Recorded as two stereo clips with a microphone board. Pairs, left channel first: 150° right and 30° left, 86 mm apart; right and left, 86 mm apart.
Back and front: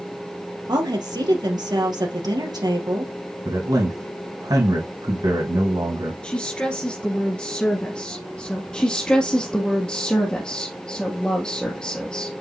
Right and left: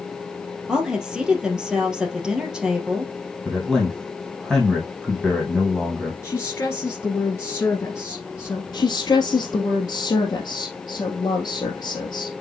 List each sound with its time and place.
0.7 s a woman speaking: 10° left, 2.5 m
3.5 s a man speaking: 5° right, 3.5 m
6.2 s a woman speaking: 80° right, 1.8 m
8.7 s a woman speaking: 75° right, 1.7 m